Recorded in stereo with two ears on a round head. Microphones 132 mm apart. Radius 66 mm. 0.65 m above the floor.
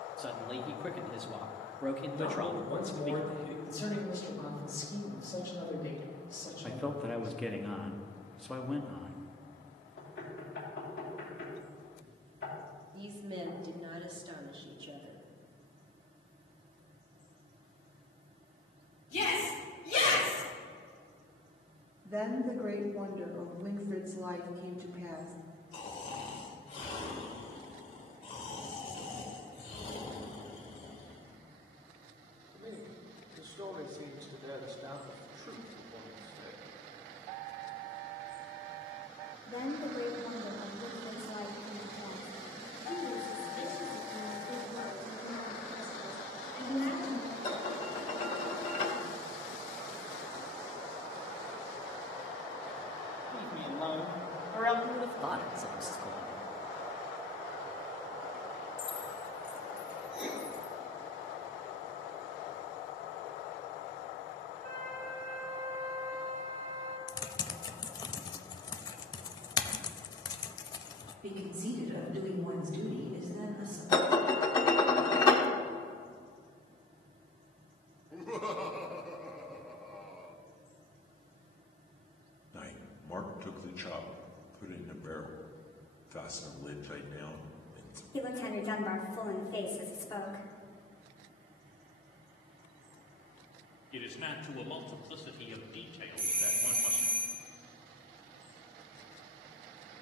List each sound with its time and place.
0.2 s a man speaking: 5° left (ahead or behind), 0.9 m
2.2 s a man speaking: 55° left (ahead or behind), 2.0 m
3.6 s a man speaking: 25° left (ahead or behind), 3 m
6.6 s a man speaking: centre (ahead or behind), 0.8 m
10.0 s knocking: 75° left (ahead or behind), 2.5 m
12.9 s a woman speaking: 35° right (ahead or behind), 1.0 m
19.1 s a shout: 50° left (ahead or behind), 3.5 m
22.1 s a woman speaking: 15° right (ahead or behind), 1.0 m
25.7 s snoring: 40° left (ahead or behind), 1.5 m
32.5 s a man speaking: 25° right (ahead or behind), 1.2 m
39.5 s a woman speaking: 25° left (ahead or behind), 1.0 m
42.9 s a woman speaking: 75° left (ahead or behind), 3.5 m
47.4 s dishes clattering: 45° left (ahead or behind), 1.6 m
53.3 s a man speaking: 10° left (ahead or behind), 1.1 m
54.8 s a man speaking: 5° right (ahead or behind), 0.8 m
58.8 s keys jangling: 85° left, 2 m
60.1 s writing: 5° right (ahead or behind), 1.7 m
64.6 s a flute: 55° right (ahead or behind), 1.6 m
67.1 s typing on a keyboard: 25° left (ahead or behind), 0.5 m
71.2 s a woman speaking: 55° right (ahead or behind), 2.0 m
73.9 s dishes clattering: 25° left (ahead or behind), 1.0 m
78.1 s laughter: centre (ahead or behind), 0.9 m
82.5 s a man speaking: 15° left (ahead or behind), 0.9 m
88.1 s a woman speaking: 25° left (ahead or behind), 1.3 m
93.9 s a man speaking: 45° left (ahead or behind), 1.1 m
96.2 s a doorbell: 60° right (ahead or behind), 3.5 m